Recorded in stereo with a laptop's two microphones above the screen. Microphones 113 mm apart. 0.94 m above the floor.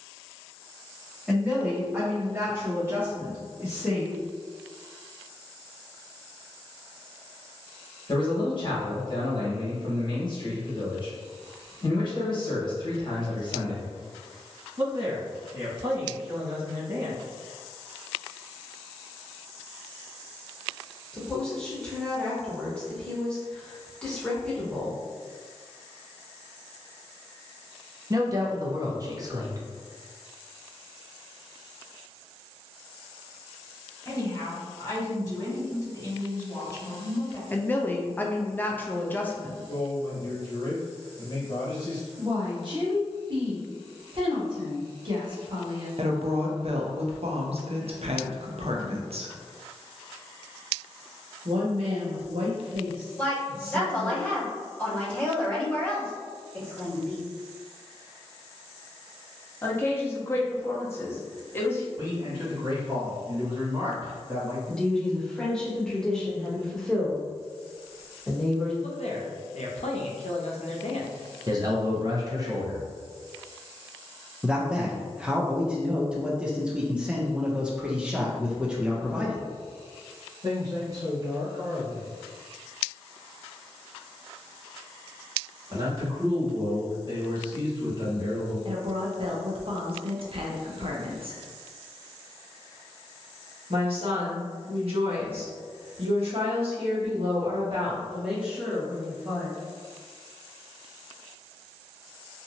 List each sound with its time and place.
1.3 s a woman speaking: 10° right (ahead or behind), 1.0 m; by 4.2 s 15° right (ahead or behind), 1.7 m
8.1 s a man speaking: 40° left (ahead or behind), 1.2 m
14.8 s a man speaking: 50° right (ahead or behind), 1.6 m
21.1 s a woman speaking: 5° left (ahead or behind), 0.9 m
28.1 s a woman speaking: 30° right (ahead or behind), 0.8 m
34.0 s a woman speaking: 35° left (ahead or behind), 1.7 m
37.5 s a woman speaking: 15° left (ahead or behind), 0.6 m
39.7 s a man speaking: 40° left (ahead or behind), 1.2 m
42.2 s a woman speaking: 45° right (ahead or behind), 1.1 m
46.0 s a woman speaking: 65° right (ahead or behind), 0.5 m
51.5 s a woman speaking: 45° right (ahead or behind), 0.7 m
53.2 s a woman speaking: 15° left (ahead or behind), 1.6 m
59.6 s a woman speaking: 20° left (ahead or behind), 1.2 m
62.0 s a man speaking: 35° right (ahead or behind), 1.9 m
64.7 s a woman speaking: 5° left (ahead or behind), 0.7 m
68.8 s a man speaking: 70° left (ahead or behind), 0.7 m
71.5 s a man speaking: 35° right (ahead or behind), 1.0 m
74.4 s a man speaking: 10° right (ahead or behind), 0.5 m
80.4 s a man speaking: 35° right (ahead or behind), 1.0 m
85.7 s a man speaking: 35° right (ahead or behind), 1.8 m
88.7 s a woman speaking: 50° right (ahead or behind), 0.6 m
93.7 s a woman speaking: 55° right (ahead or behind), 1.2 m
98.1 s a woman speaking: 10° right (ahead or behind), 1.6 m